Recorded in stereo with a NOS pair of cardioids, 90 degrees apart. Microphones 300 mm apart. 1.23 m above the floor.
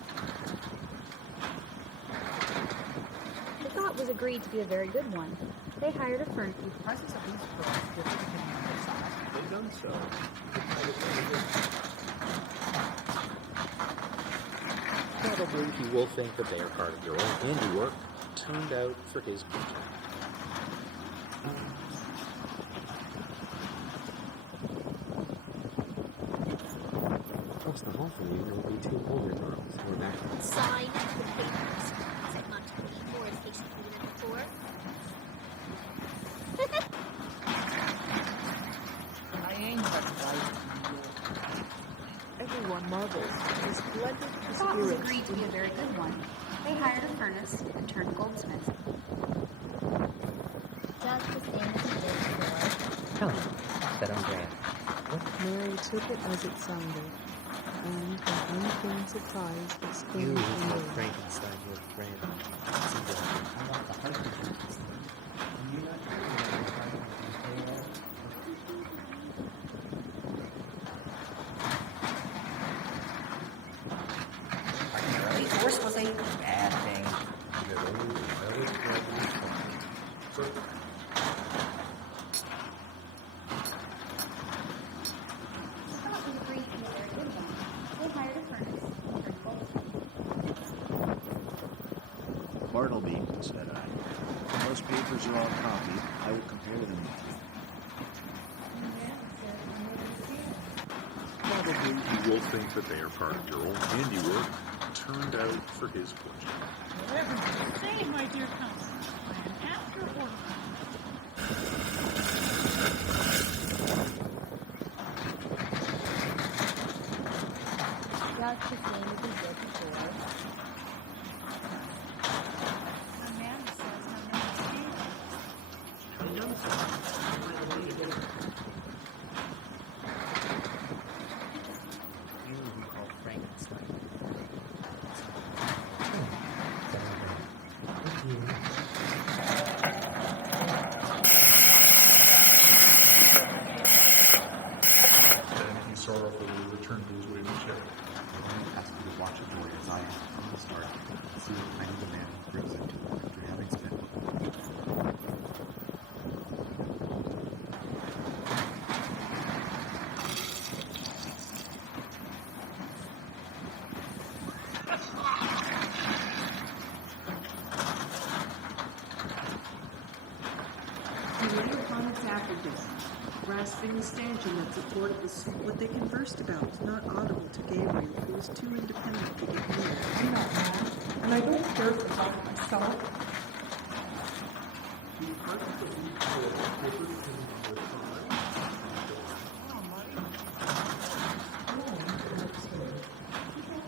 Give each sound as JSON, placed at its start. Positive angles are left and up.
{"t": 3.6, "sound": "a woman speaking", "azimuth_deg": -15, "distance_m": 0.9}
{"t": 6.6, "sound": "a man speaking", "azimuth_deg": 65, "distance_m": 1.4}
{"t": 9.2, "sound": "a man speaking", "azimuth_deg": -60, "distance_m": 1.8}
{"t": 15.2, "sound": "a man speaking", "azimuth_deg": -15, "distance_m": 0.8}
{"t": 21.4, "sound": "a piano", "azimuth_deg": -55, "distance_m": 1.7}
{"t": 27.6, "sound": "a man speaking", "azimuth_deg": 65, "distance_m": 1.0}
{"t": 30.4, "sound": "a woman speaking", "azimuth_deg": -65, "distance_m": 2.5}
{"t": 36.6, "sound": "a giggle", "azimuth_deg": 0, "distance_m": 0.5}
{"t": 39.4, "sound": "a woman speaking", "azimuth_deg": -50, "distance_m": 1.9}
{"t": 42.4, "sound": "a woman speaking", "azimuth_deg": -10, "distance_m": 0.8}
{"t": 44.5, "sound": "a woman speaking", "azimuth_deg": -65, "distance_m": 3.5}
{"t": 51.0, "sound": "a woman speaking", "azimuth_deg": 55, "distance_m": 1.1}
{"t": 53.2, "sound": "a man speaking", "azimuth_deg": -5, "distance_m": 0.8}
{"t": 55.4, "sound": "a woman speaking", "azimuth_deg": 10, "distance_m": 0.7}
{"t": 60.1, "sound": "a man speaking", "azimuth_deg": -30, "distance_m": 1.0}
{"t": 63.5, "sound": "a man speaking", "azimuth_deg": -70, "distance_m": 4.0}
{"t": 68.5, "sound": "a woman speaking", "azimuth_deg": -55, "distance_m": 2.5}
{"t": 74.9, "sound": "a man speaking", "azimuth_deg": -70, "distance_m": 4.0}
{"t": 77.5, "sound": "a man speaking", "azimuth_deg": -65, "distance_m": 5.0}
{"t": 82.3, "sound": "a clink", "azimuth_deg": -70, "distance_m": 0.8}
{"t": 85.9, "sound": "a woman speaking", "azimuth_deg": -70, "distance_m": 4.0}
{"t": 92.7, "sound": "a man speaking", "azimuth_deg": -55, "distance_m": 1.1}
{"t": 98.7, "sound": "a woman speaking", "azimuth_deg": -65, "distance_m": 6.0}
{"t": 101.5, "sound": "a man speaking", "azimuth_deg": 50, "distance_m": 0.8}
{"t": 107.0, "sound": "a woman speaking", "azimuth_deg": -45, "distance_m": 1.7}
{"t": 111.4, "sound": "breathing", "azimuth_deg": -60, "distance_m": 2.5}
{"t": 118.3, "sound": "a woman speaking", "azimuth_deg": -55, "distance_m": 0.8}
{"t": 123.2, "sound": "a woman speaking", "azimuth_deg": -60, "distance_m": 3.0}
{"t": 126.1, "sound": "a man speaking", "azimuth_deg": -70, "distance_m": 6.0}
{"t": 132.4, "sound": "a man speaking", "azimuth_deg": 70, "distance_m": 1.2}
{"t": 136.1, "sound": "a man speaking", "azimuth_deg": -65, "distance_m": 4.5}
{"t": 139.4, "sound": "a hiss", "azimuth_deg": 5, "distance_m": 0.9}
{"t": 145.5, "sound": "a man speaking", "azimuth_deg": -70, "distance_m": 3.5}
{"t": 148.3, "sound": "a man speaking", "azimuth_deg": -65, "distance_m": 3.0}
{"t": 160.2, "sound": "a crack", "azimuth_deg": -65, "distance_m": 4.0}
{"t": 164.5, "sound": "a cough", "azimuth_deg": -60, "distance_m": 2.5}
{"t": 171.4, "sound": "a woman speaking", "azimuth_deg": -60, "distance_m": 3.0}
{"t": 175.6, "sound": "a woman speaking", "azimuth_deg": -60, "distance_m": 3.5}
{"t": 180.2, "sound": "a woman speaking", "azimuth_deg": -70, "distance_m": 4.0}
{"t": 185.2, "sound": "a man speaking", "azimuth_deg": -65, "distance_m": 5.0}
{"t": 189.5, "sound": "a woman speaking", "azimuth_deg": -70, "distance_m": 4.0}
{"t": 191.7, "sound": "a woman speaking", "azimuth_deg": -70, "distance_m": 7.5}